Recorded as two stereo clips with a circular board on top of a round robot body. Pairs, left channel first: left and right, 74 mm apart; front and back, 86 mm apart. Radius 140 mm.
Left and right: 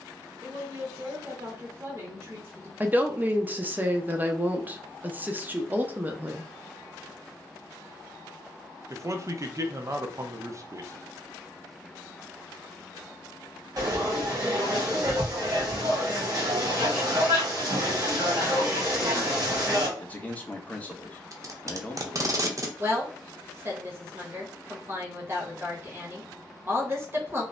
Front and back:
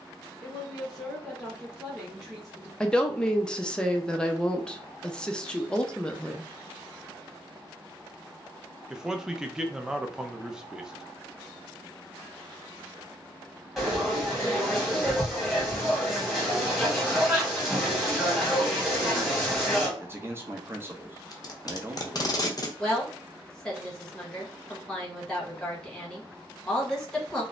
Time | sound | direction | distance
0.4 | a woman speaking | 90° right | 1.3 m
2.8 | a woman speaking | 65° right | 0.6 m
8.9 | a man speaking | 100° right | 0.6 m
13.8 | frying | 90° right | 1.6 m
20.0 | a man speaking | 145° left | 0.8 m
21.3 | tape being pulled | 45° right | 0.5 m
22.8 | a woman speaking | 75° right | 1.3 m